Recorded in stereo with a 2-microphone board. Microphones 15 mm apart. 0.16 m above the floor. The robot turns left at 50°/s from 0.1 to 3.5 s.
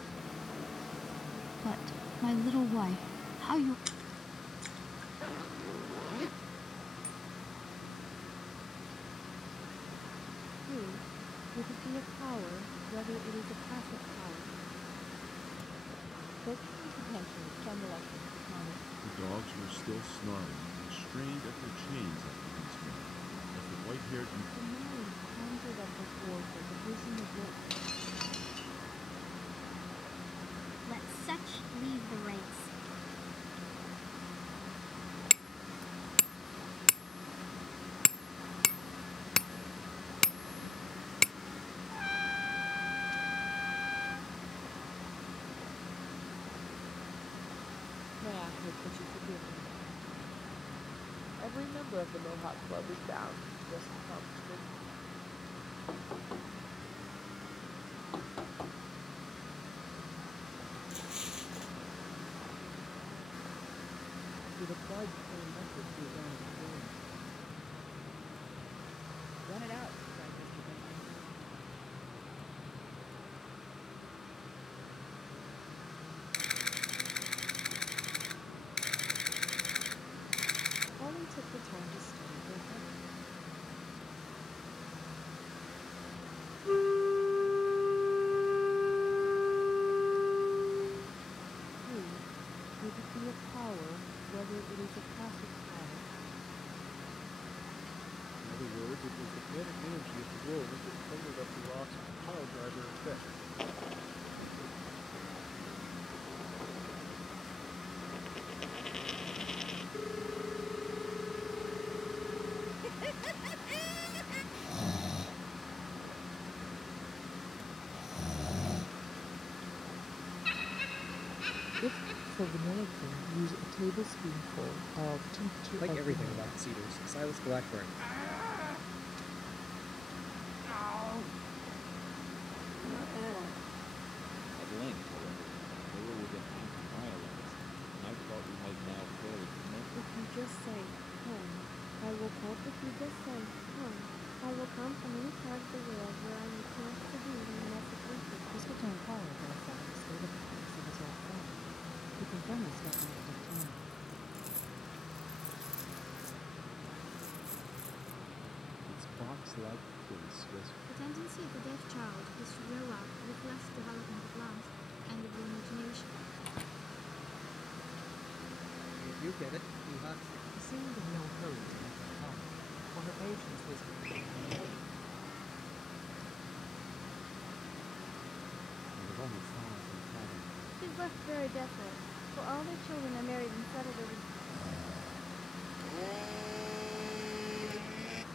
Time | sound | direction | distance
1.6 | a woman speaking | 10° right (ahead or behind) | ?
3.9 | a splash | 40° right (ahead or behind) | ?
5.2 | a zipper | 5° right (ahead or behind) | ?
7.0 | a bicycle bell | 85° left | ?
10.7 | a woman speaking | 25° right (ahead or behind) | ?
16.5 | a woman speaking | 65° right (ahead or behind) | ?
19.0 | a man speaking | 40° right (ahead or behind) | ?
24.5 | a woman speaking | 80° right | ?
27.7 | breaking glass | 65° left (ahead or behind) | ?
30.9 | a woman speaking | 20° right (ahead or behind) | ?
35.3 | hammering | 40° left (ahead or behind) | ?
41.9 | a trumpet | 40° right (ahead or behind) | ?
48.2 | a woman speaking | 40° left (ahead or behind) | ?
51.4 | a woman speaking | 55° right (ahead or behind) | ?
55.9 | knocking | 55° left (ahead or behind) | ?
60.9 | an explosion | 45° right (ahead or behind) | ?
64.6 | a man speaking | 80° right | ?
69.5 | a man speaking | 15° right (ahead or behind) | ?
76.3 | a camera shutter | 55° left (ahead or behind) | ?
81.0 | a woman speaking | 30° right (ahead or behind) | ?
86.7 | a flute | 45° right (ahead or behind) | ?
91.9 | a woman speaking | 65° left (ahead or behind) | ?
98.4 | a man speaking | 15° left (ahead or behind) | ?
103.6 | a dropped coin | 45° left (ahead or behind) | ?
109.9 | a ringtone | 60° left (ahead or behind) | ?
112.8 | laughter | 20° left (ahead or behind) | ?
114.5 | snoring | 30° right (ahead or behind) | ?
120.5 | laughter | 15° left (ahead or behind) | ?
121.8 | a woman speaking | 25° right (ahead or behind) | ?
125.8 | a man speaking | 25° right (ahead or behind) | ?
128.0 | a shout | 85° right | ?
134.6 | a man speaking | 5° right (ahead or behind) | ?
139.9 | a woman speaking | 20° right (ahead or behind) | ?
142.7 | a woman speaking | 55° right (ahead or behind) | ?
148.5 | a woman speaking | 45° left (ahead or behind) | ?
152.8 | keys jangling | 40° right (ahead or behind) | ?
158.9 | a man speaking | 65° right (ahead or behind) | ?
160.9 | a woman speaking | 15° left (ahead or behind) | ?
166.1 | a door slam | 80° left | ?
169.0 | a man speaking | 25° right (ahead or behind) | ?
170.5 | a woman speaking | 75° left (ahead or behind) | ?
174.0 | a drawer | 25° right (ahead or behind) | ?
179.0 | a man speaking | 60° left (ahead or behind) | ?
180.8 | a woman speaking | 45° left (ahead or behind) | ?
184.3 | snoring | 65° right (ahead or behind) | ?
185.8 | a blender | 35° right (ahead or behind) | ?